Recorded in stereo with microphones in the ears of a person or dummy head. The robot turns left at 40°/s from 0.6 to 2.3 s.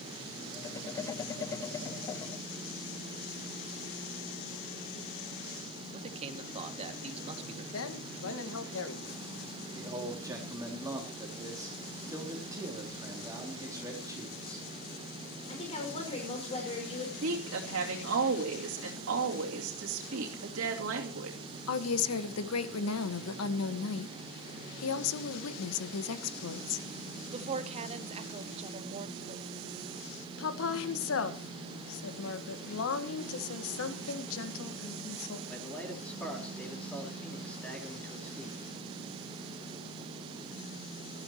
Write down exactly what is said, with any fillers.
But it came the thought that these must be the men run and help Harry. The old gentleman laughed at this, filled with tears ran down his red cheeks. I think I was wondering most whether you would think of having always and always to speak the dead language. Argius heard of the great renown of the unknown knight. He also was witness of his exploits. The four cannons echoed each other mournfully. Papa himself, said Margaret, longing to say something gentle and consoling. By the light of the sparks, David saw the phoenix staggering to its feet.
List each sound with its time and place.
5.9 s a man speaking: 35° right (ahead or behind), 2.5 m
7.7 s a man speaking: 75° left (ahead or behind), 1.9 m
9.8 s a man speaking: 15° right (ahead or behind), 3.5 m
15.5 s a woman speaking: 35° left (ahead or behind), 5.5 m
17.2 s a woman speaking: 70° right (ahead or behind), 3 m
21.7 s a woman speaking: 85° left, 1.5 m
27.3 s a woman speaking: 35° right (ahead or behind), 1.1 m
30.4 s a woman speaking: 75° left (ahead or behind), 1.5 m
35.5 s a man speaking: 10° left (ahead or behind), 4.5 m